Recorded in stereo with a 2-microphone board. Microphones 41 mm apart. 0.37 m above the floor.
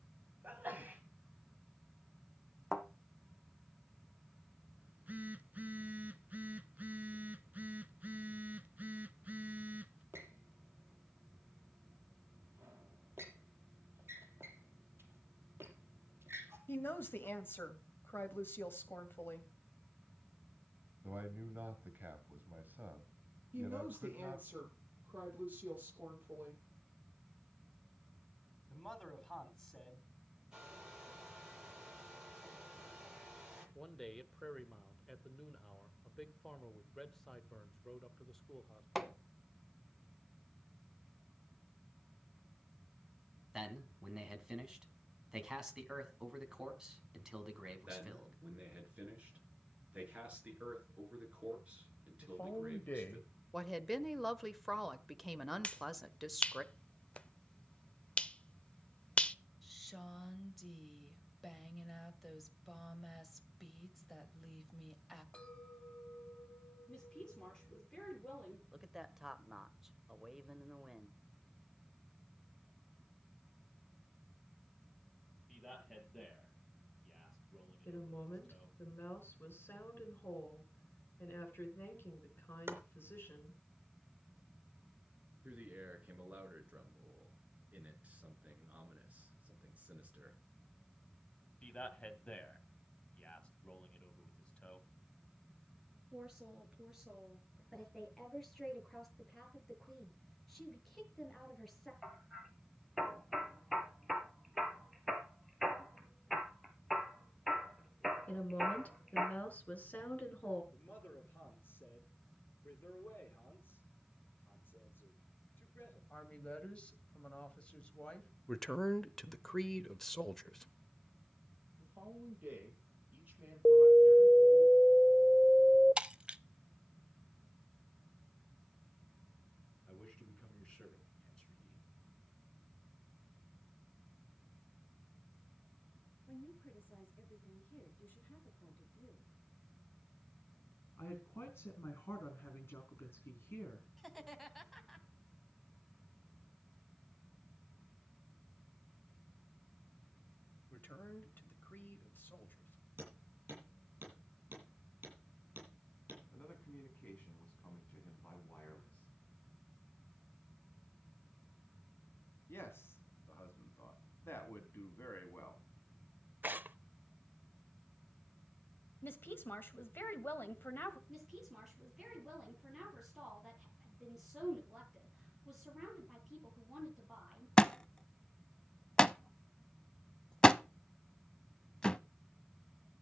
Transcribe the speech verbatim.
He knows the answer, cried Lucille scornfully. Though I knew not the calf was my son. He knows the answer, cried Lucille scornfully. The mother of Hans said, one day at Prairie Mound, at the noon hour, a big farmer with red sideburns rode up to the schoolhouse. Then, when they had finished, they cast the earth over the corpse until the grave was then, filled. When they had finished, they cast the earth over the corpse until the, the grave day, was filled. What had been a lovely frolic became an unpleasant disgrace. Sean D. banging out those bomb-ass beats that leave me ap- Miss Peasemarsh was very willing. Look at that top notch, a waving in the wind. See that head there? He asked, rolling it. In a moment, the mouse was sound and whole, and after thanking the kind physician, through the air came a louder drum roll. In it, something ominous, something sinister. See that head there? He asked, rolling it over with his toe. Poor soul, poor soul. But if they ever strayed across the path of the queen, she would kick them out of her sight. In a moment, the mouse was sound and whole. The mother of Hans said, whither away, Hans? Hans answered, to Gretel. Army letters from an officer's wife returned to the creed of soldiers. The following day, each man brought every old... I wish to become your servant, answered he. When you criticize everything here, you should have a point of view. I had quite set my heart on having Jokovinsky here. Returned to the creed of soldiers. Another communication was coming to him by wireless. Yes, the husband thought, that would do very well. Miss Peasemarsh was very willing, for now Miss Peasemarsh was very willing, for now her stall that had been so neglected was surrounded by people who wanted to buy.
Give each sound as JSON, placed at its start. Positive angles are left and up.
{"t": 0.4, "sound": "a sneeze", "side_deg": -45, "distance_m": 3.0}
{"t": 2.7, "sound": "a thud", "side_deg": 10, "distance_m": 2.5}
{"t": 4.8, "sound": "a phone buzzing", "side_deg": -40, "distance_m": 0.8}
{"t": 10.1, "sound": "a squeak", "side_deg": -70, "distance_m": 3.0}
{"t": 16.7, "sound": "a woman speaking", "side_deg": 55, "distance_m": 2.5}
{"t": 21.0, "sound": "a man speaking", "side_deg": -50, "distance_m": 2.5}
{"t": 23.5, "sound": "a woman speaking", "side_deg": -40, "distance_m": 8.0}
{"t": 28.7, "sound": "a man speaking", "side_deg": 15, "distance_m": 2.5}
{"t": 30.5, "sound": "a hair dryer", "side_deg": -20, "distance_m": 9.5}
{"t": 33.8, "sound": "a man speaking", "side_deg": 10, "distance_m": 1.4}
{"t": 39.0, "sound": "hammering", "side_deg": 0, "distance_m": 1.2}
{"t": 43.5, "sound": "a man speaking", "side_deg": -15, "distance_m": 3.0}
{"t": 47.9, "sound": "a man speaking", "side_deg": -30, "distance_m": 6.0}
{"t": 52.2, "sound": "a man speaking", "side_deg": 45, "distance_m": 1.3}
{"t": 53.5, "sound": "a woman speaking", "side_deg": 0, "distance_m": 1.1}
{"t": 55.6, "sound": "a finger snap", "side_deg": 30, "distance_m": 0.7}
{"t": 59.6, "sound": "a woman speaking", "side_deg": 0, "distance_m": 1.9}
{"t": 65.3, "sound": "a clink", "side_deg": 30, "distance_m": 1.6}
{"t": 66.9, "sound": "a woman speaking", "side_deg": 15, "distance_m": 7.0}
{"t": 68.7, "sound": "a man speaking", "side_deg": -10, "distance_m": 1.2}
{"t": 75.5, "sound": "a man speaking", "side_deg": 0, "distance_m": 7.5}
{"t": 77.8, "sound": "a woman speaking", "side_deg": 55, "distance_m": 5.0}
{"t": 82.7, "sound": "chopping", "side_deg": -70, "distance_m": 3.5}
{"t": 85.4, "sound": "a man speaking", "side_deg": -35, "distance_m": 3.5}
{"t": 91.6, "sound": "a man speaking", "side_deg": 25, "distance_m": 2.5}
{"t": 96.1, "sound": "a woman speaking", "side_deg": -15, "distance_m": 7.5}
{"t": 97.7, "sound": "a woman speaking", "side_deg": 5, "distance_m": 6.0}
{"t": 102.0, "sound": "hammering", "side_deg": 0, "distance_m": 4.5}
{"t": 108.3, "sound": "a woman speaking", "side_deg": 35, "distance_m": 4.0}
{"t": 110.7, "sound": "a man speaking", "side_deg": 50, "distance_m": 5.5}
{"t": 116.1, "sound": "a woman speaking", "side_deg": 25, "distance_m": 2.5}
{"t": 118.5, "sound": "a man speaking", "side_deg": 10, "distance_m": 0.9}
{"t": 121.8, "sound": "a man speaking", "side_deg": -35, "distance_m": 9.5}
{"t": 123.7, "sound": "an alarm", "side_deg": 5, "distance_m": 0.5}
{"t": 126.0, "sound": "breaking glass", "side_deg": -25, "distance_m": 0.5}
{"t": 129.9, "sound": "a man speaking", "side_deg": 20, "distance_m": 5.5}
{"t": 136.3, "sound": "a woman speaking", "side_deg": 40, "distance_m": 5.5}
{"t": 141.0, "sound": "a woman speaking", "side_deg": 65, "distance_m": 4.0}
{"t": 144.0, "sound": "laughter", "side_deg": 5, "distance_m": 2.0}
{"t": 150.7, "sound": "a man speaking", "side_deg": 50, "distance_m": 1.9}
{"t": 153.0, "sound": "hammering", "side_deg": -60, "distance_m": 9.0}
{"t": 156.3, "sound": "a man speaking", "side_deg": 30, "distance_m": 4.0}
{"t": 162.5, "sound": "a man speaking", "side_deg": 65, "distance_m": 2.5}
{"t": 166.4, "sound": "tearing paper", "side_deg": -50, "distance_m": 0.5}
{"t": 169.0, "sound": "a woman speaking", "side_deg": 55, "distance_m": 2.0}
{"t": 171.1, "sound": "a woman speaking", "side_deg": -5, "distance_m": 9.5}
{"t": 177.6, "sound": "a thud", "side_deg": 20, "distance_m": 0.5}